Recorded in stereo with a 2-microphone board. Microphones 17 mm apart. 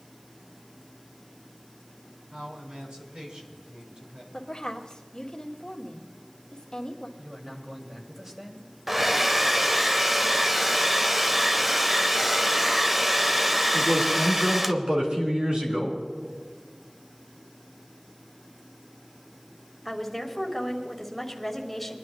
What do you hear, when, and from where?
2.3 s a man speaking: 55° right (ahead or behind), 3 m
4.3 s a woman speaking: 45° left (ahead or behind), 1.6 m
7.2 s a man speaking: 15° right (ahead or behind), 1.6 m
8.9 s a hair dryer: 15° right (ahead or behind), 0.5 m
13.7 s a man speaking: 65° right (ahead or behind), 3 m
19.9 s a woman speaking: 10° left (ahead or behind), 1.8 m